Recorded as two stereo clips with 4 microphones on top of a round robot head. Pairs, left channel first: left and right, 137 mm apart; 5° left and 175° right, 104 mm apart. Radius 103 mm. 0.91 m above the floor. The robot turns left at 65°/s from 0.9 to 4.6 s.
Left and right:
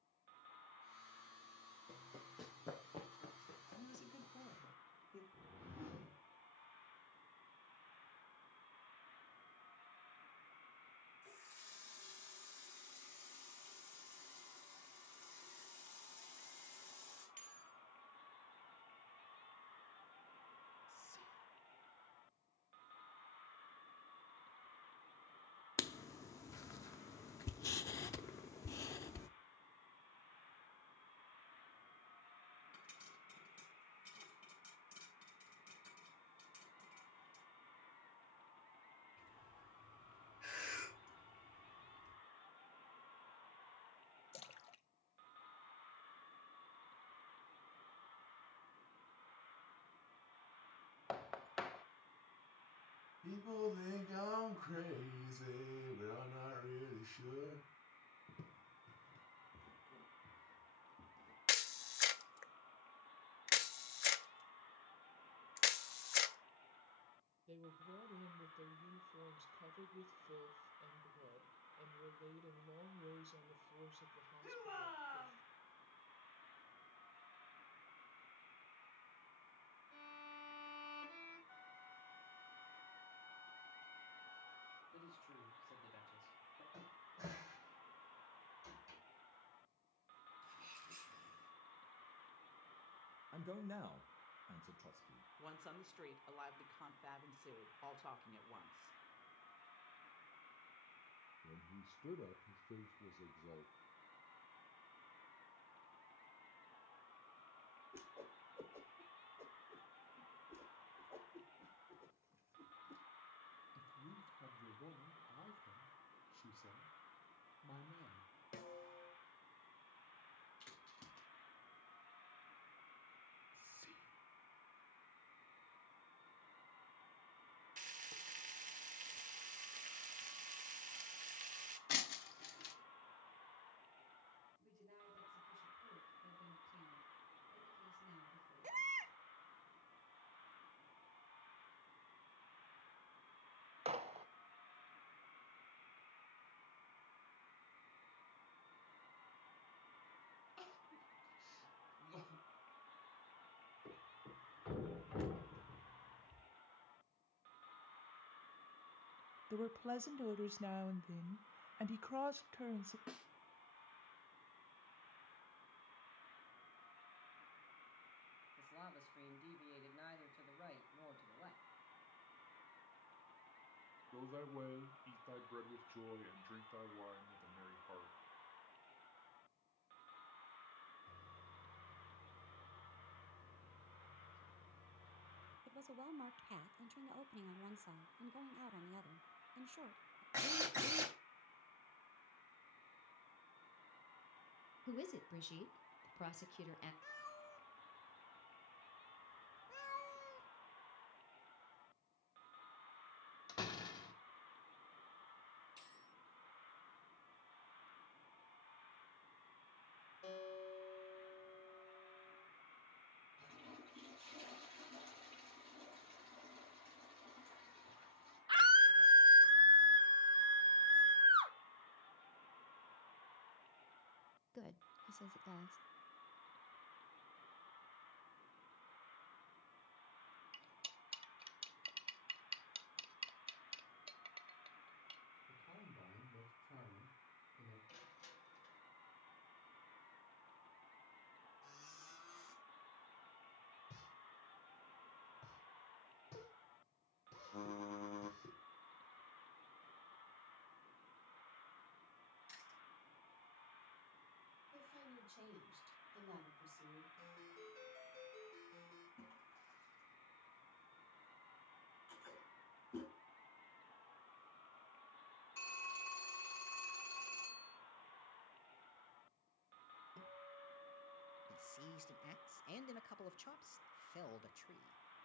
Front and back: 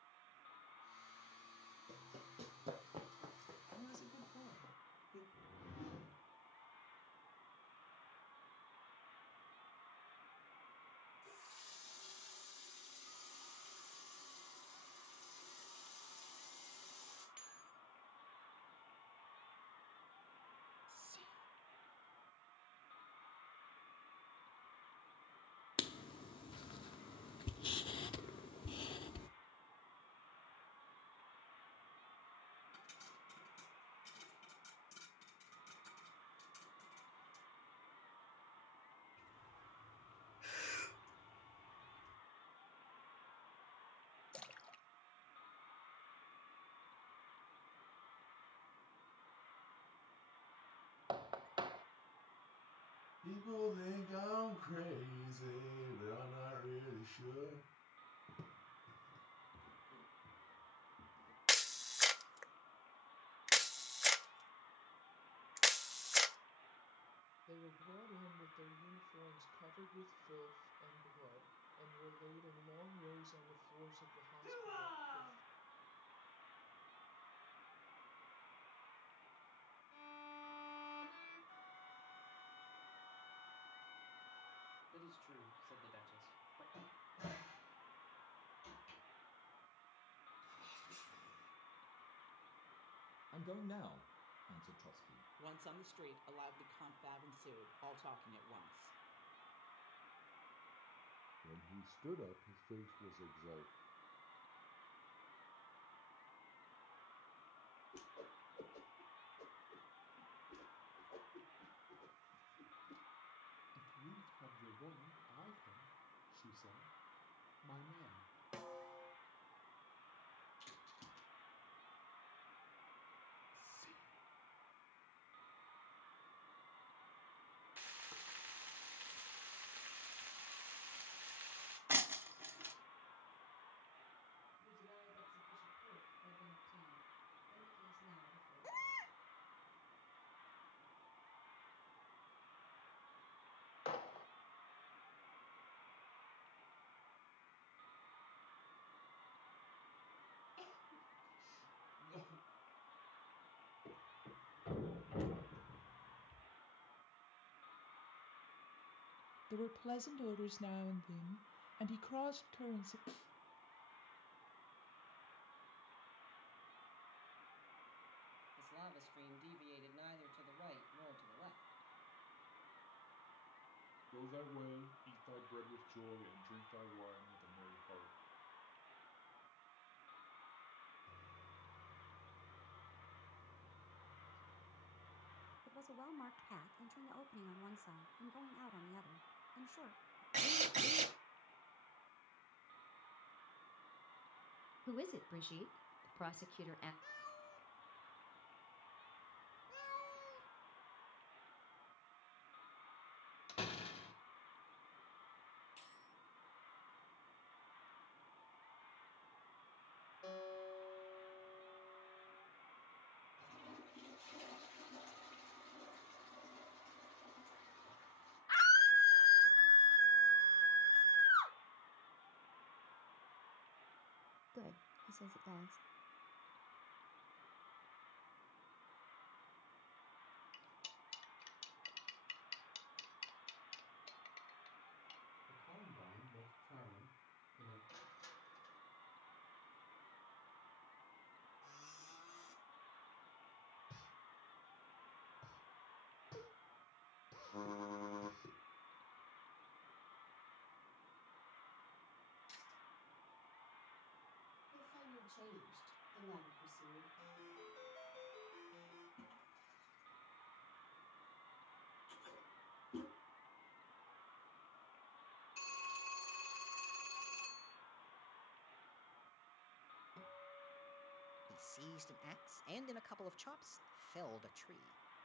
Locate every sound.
1.9 s running footsteps: 155° right, 1.5 m; by 4.7 s 60° left, 2.5 m
3.7 s a woman speaking: 70° left, 2.5 m; by 5.2 s 15° left, 2.5 m
5.3 s a whoosh: 15° right, 3 m
11.2 s a running tap: 15° left, 4.5 m
17.4 s a bell: 95° right, 1.1 m
20.9 s whispering: 160° left, 0.6 m
25.8 s writing: 25° left, 0.5 m
32.7 s a pop: 10° right, 7 m
39.2 s breathing: 10° right, 6.5 m
44.3 s a splash: 80° left, 0.7 m
51.1 s knocking: 175° left, 0.8 m
53.2 s singing: 20° right, 5.5 m
58.3 s footsteps: 95° left, 1.5 m; by 61.4 s 5° right, 3.5 m
61.5 s a camera shutter: 95° left, 0.6 m
67.5 s a woman speaking: 125° right, 1.1 m
74.4 s a shout: 15° right, 5 m
79.9 s a violin: 35° right, 4.5 m
81.5 s a flute: 15° left, 1.5 m
84.9 s a man speaking: 75° left, 2 m
86.7 s a cupboard door: 25° right, 3.5 m
90.4 s a sneeze: 70° right, 3 m
93.3 s a man speaking: 25° right, 1.2 m
95.4 s a woman speaking: 175° right, 1.1 m
101.4 s a man speaking: 125° left, 0.7 m
107.9 s a whoosh: 20° right, 1.2 m
113.8 s a man speaking: 45° left, 2.0 m
118.5 s a snare drum: 105° left, 0.8 m
120.6 s a crack: 5° left, 5 m
123.5 s whispering: 35° right, 0.5 m
127.8 s frying: 105° right, 0.8 m
131.9 s breaking glass: 115° left, 0.9 m
134.6 s a woman speaking: 65° right, 4 m
138.6 s a baby crying: 60° right, 0.7 m
143.8 s a gunshot: 45° right, 0.6 m
150.6 s crying: straight ahead, 3.5 m
153.8 s a thud: 5° left, 5.5 m
159.5 s a woman speaking: 15° right, 0.8 m
163.1 s a snare drum: 10° right, 0.6 m
168.6 s a man speaking: 170° left, 1.5 m
174.1 s a man speaking: 15° right, 1.7 m
181.1 s a microwave: 10° left, 3.5 m
185.7 s a woman speaking: 55° right, 0.6 m
190.3 s a drill: 165° right, 1.1 m
194.9 s a woman speaking: 80° left, 1.0 m
197.0 s a cat meowing: 30° left, 0.8 m
203.5 s a door slam: 30° left, 1.8 m
205.8 s a bell: 30° right, 6 m
210.2 s a guitar: 50° left, 4.5 m
213.4 s a toilet flushing: 45° right, 4.5 m
218.5 s a scream: 40° right, 1.5 m
224.5 s a woman speaking: 170° left, 0.6 m
230.5 s cutlery clinking: 40° right, 0.6 m
235.5 s a man speaking: 40° left, 4 m
237.9 s crushing: 60° left, 2.5 m
241.6 s a squeak: straight ahead, 4.5 m
243.9 s a pop: 50° left, 4 m
247.5 s typing on a keyboard: 55° left, 1.2 m
252.5 s chewing: 15° right, 6 m
254.7 s a woman speaking: 45° right, 5 m
257.2 s a ringtone: 20° right, 5.5 m
259.2 s a toilet flushing: 20° left, 3.5 m
265.6 s a phone ringing: 15° left, 4.5 m
270.2 s a guitar: 80° right, 0.9 m
271.5 s a man speaking: 95° left, 0.6 m